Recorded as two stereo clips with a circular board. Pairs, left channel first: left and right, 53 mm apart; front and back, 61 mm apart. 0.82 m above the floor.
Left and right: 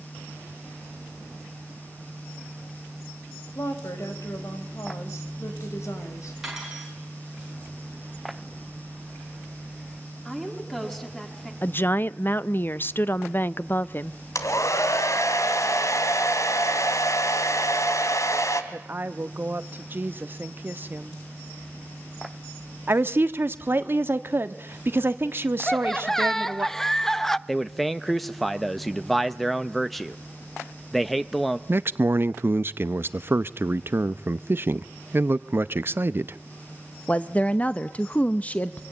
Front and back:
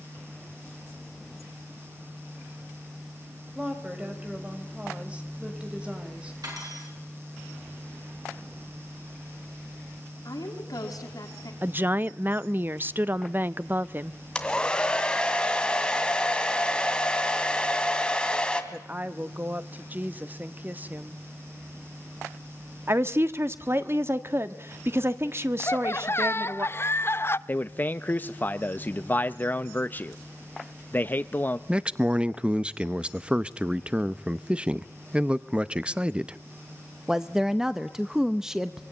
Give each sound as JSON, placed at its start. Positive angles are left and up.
{"t": 3.5, "sound": "a woman speaking", "azimuth_deg": 110, "distance_m": 4.5}
{"t": 6.4, "sound": "cutlery clinking", "azimuth_deg": -170, "distance_m": 8.5}
{"t": 10.2, "sound": "a woman speaking", "azimuth_deg": 10, "distance_m": 6.0}
{"t": 11.6, "sound": "a woman speaking", "azimuth_deg": 130, "distance_m": 0.6}
{"t": 14.3, "sound": "a hair dryer", "azimuth_deg": 75, "distance_m": 1.9}
{"t": 18.7, "sound": "a woman speaking", "azimuth_deg": -125, "distance_m": 1.2}
{"t": 22.9, "sound": "a woman speaking", "azimuth_deg": -135, "distance_m": 1.2}
{"t": 25.7, "sound": "laughter", "azimuth_deg": 10, "distance_m": 0.6}
{"t": 27.5, "sound": "a man speaking", "azimuth_deg": 5, "distance_m": 0.7}
{"t": 31.7, "sound": "a man speaking", "azimuth_deg": -110, "distance_m": 0.6}
{"t": 37.1, "sound": "a woman speaking", "azimuth_deg": 105, "distance_m": 0.8}